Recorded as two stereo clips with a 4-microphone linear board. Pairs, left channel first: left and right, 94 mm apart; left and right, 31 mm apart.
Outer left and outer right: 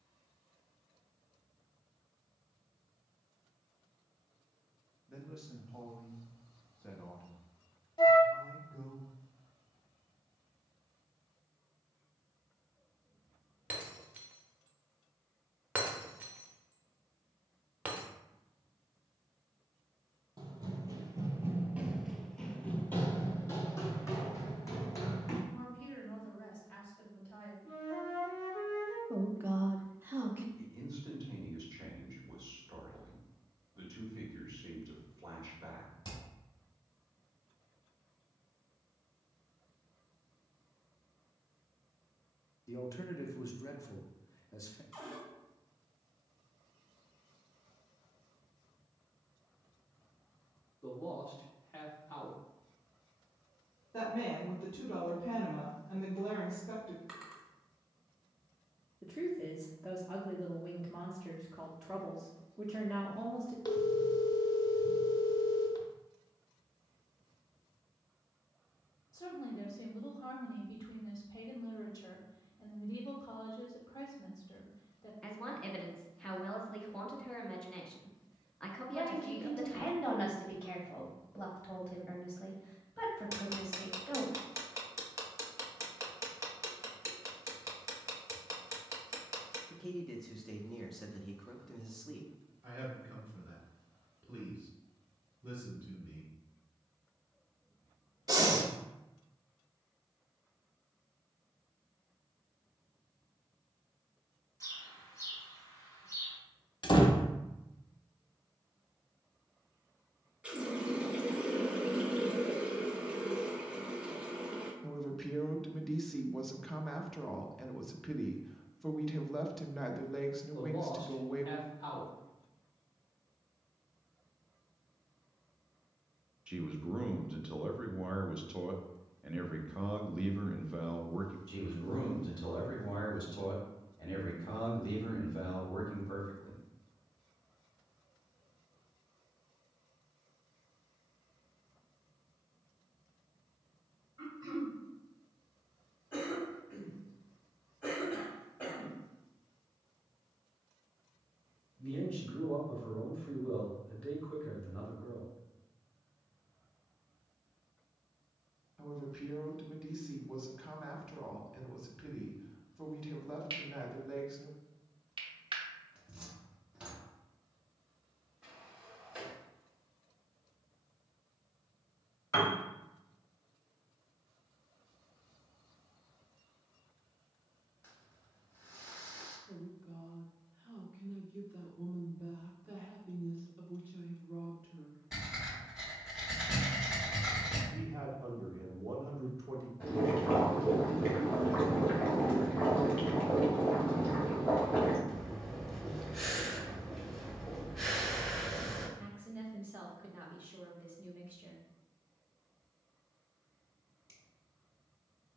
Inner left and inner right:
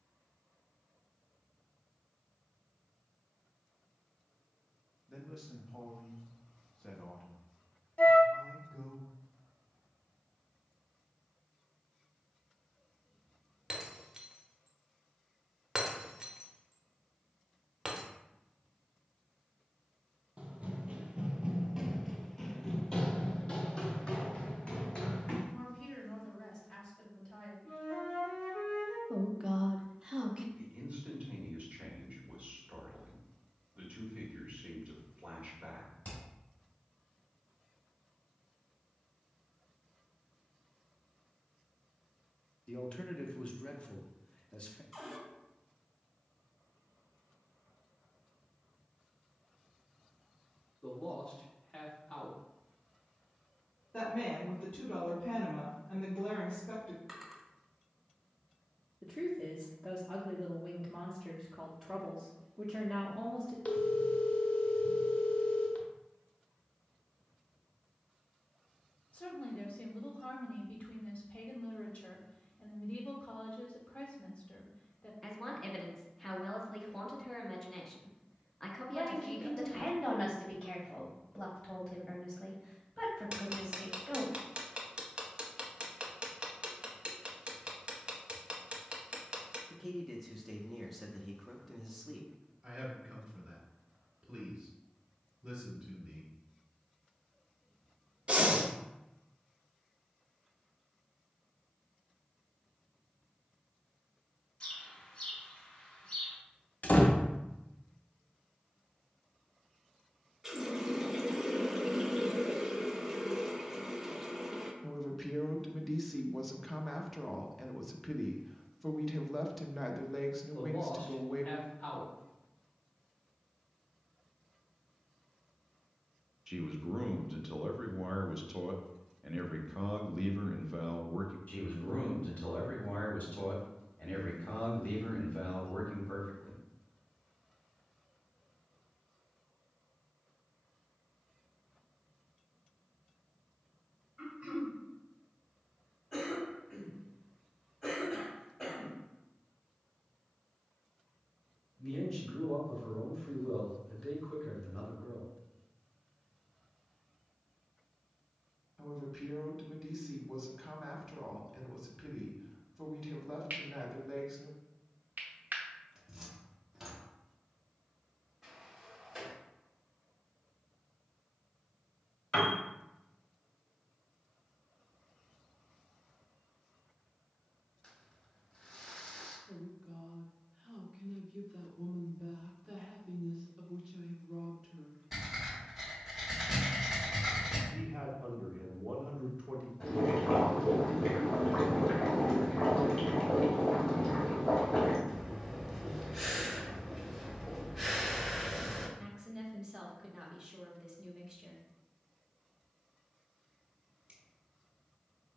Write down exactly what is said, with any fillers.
Then listen, Pauline, said Autumn. I go. Nor Peter nor the rest asked of Matthias. Oh, God, how can... The instantaneous change was startling. The two figures seemed to flash back. The alternative was dreadful, as... The lost half hour. That man with the two dollar Panama and the glaring spectacles. The truth is, those ugly little winged monsters called troubles, which are now almost... Certainly there seemed little harmony between this pagan literature and the medieval colleges at Christminster. That As one evidence how Wellesley haunted her imagination, I copied a few you can of the depend on us to be careful, Bluff told him earnestly. But for goodness sake, don't. The katydids who stayed near said that he croaked in his sleep. I haven't come for that. Please, listen to me. However, Piero de Medici wasn't come after all, and it was a pity, for we'd have left him neither legs nor the wings to go away. Half hour. She was groomed until every wire was taut and every cog, lever, and valve working. She was groomed until every wire was taut and every cog, lever, and valve working perfectly. In the end, she grew up of her own free will, a day quicker than other girls. However, Piero de Medici wasn't come after all, and it was a pity, for we'd have left him neither legs nor... Oh, God, how can I give that woman back the happiness of which I have robbed her? He had under him one hundred twenty... Maxineff himself could not be sure of this new mixture.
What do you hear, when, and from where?
5.1 s a man speaking: 10° right (ahead or behind), 0.9 m; by 9.0 s 20° left (ahead or behind), 1.7 m
8.0 s a flute: 55° left (ahead or behind), 0.7 m
13.7 s breaking glass: 15° right (ahead or behind), 0.7 m
20.4 s running footsteps: 45° right (ahead or behind), 1.0 m; by 25.4 s 35° left (ahead or behind), 2 m
25.5 s a woman speaking: 20° left (ahead or behind), 2.5 m
27.6 s a flute: 50° left (ahead or behind), 2.5 m
29.1 s a woman speaking: 25° right (ahead or behind), 0.6 m
30.6 s a man speaking: 40° right (ahead or behind), 1.4 m
36.0 s hammering: 50° left (ahead or behind), 2 m
42.7 s a man speaking: 35° left (ahead or behind), 0.7 m
44.9 s a cupboard door: 5° left (ahead or behind), 1.4 m
50.8 s a man speaking: 25° left (ahead or behind), 1.3 m
53.9 s a woman speaking: 30° left (ahead or behind), 1.7 m
57.1 s a drawer: 5° right (ahead or behind), 1.3 m
59.0 s a woman speaking: 5° right (ahead or behind), 0.8 m
63.6 s a phone ringing: 45° left (ahead or behind), 0.7 m
69.1 s a woman speaking: 40° left (ahead or behind), 1.5 m
75.2 s a woman speaking: 10° left (ahead or behind), 0.9 m
78.9 s a woman speaking: 25° left (ahead or behind), 2.5 m
83.3 s ticking: 35° right (ahead or behind), 0.7 m
89.7 s a man speaking: 5° left (ahead or behind), 0.6 m
92.6 s a man speaking: 20° right (ahead or behind), 1.9 m
98.3 s breathing: 40° right (ahead or behind), 0.6 m
104.6 s a bird: 30° left (ahead or behind), 1.3 m
106.8 s a door slam: 55° left (ahead or behind), 0.5 m
110.4 s a running tap: 10° right (ahead or behind), 0.6 m
114.8 s a woman speaking: 5° left (ahead or behind), 0.6 m
120.5 s a man speaking: 50° left (ahead or behind), 1.7 m
126.5 s a man speaking: 10° right (ahead or behind), 0.5 m
131.5 s a man speaking: 50° left (ahead or behind), 1.4 m
144.2 s throat clearing: 45° right (ahead or behind), 1.8 m
146.1 s a cough: 20° left (ahead or behind), 2 m
151.8 s a man speaking: 15° left (ahead or behind), 2 m
158.8 s a woman speaking: 5° right (ahead or behind), 1.3 m
163.5 s cutlery clinking: 65° right (ahead or behind), 0.8 m
165.9 s a cupboard door: 10° right (ahead or behind), 1.0 m
168.4 s a sliding door: 10° right (ahead or behind), 1.6 m
172.3 s a piano: 35° left (ahead or behind), 1.1 m
177.8 s crumpling: 25° left (ahead or behind), 1.1 m
179.5 s a woman speaking: 20° right (ahead or behind), 1.5 m
185.1 s breathing: 5° right (ahead or behind), 1.3 m
187.7 s a man speaking: 40° right (ahead or behind), 1.1 m
189.8 s boiling: 20° left (ahead or behind), 2.5 m
195.1 s breathing: centre (ahead or behind), 0.9 m
199.0 s a woman speaking: 20° right (ahead or behind), 1.1 m
204.1 s a finger snap: 35° right (ahead or behind), 1.7 m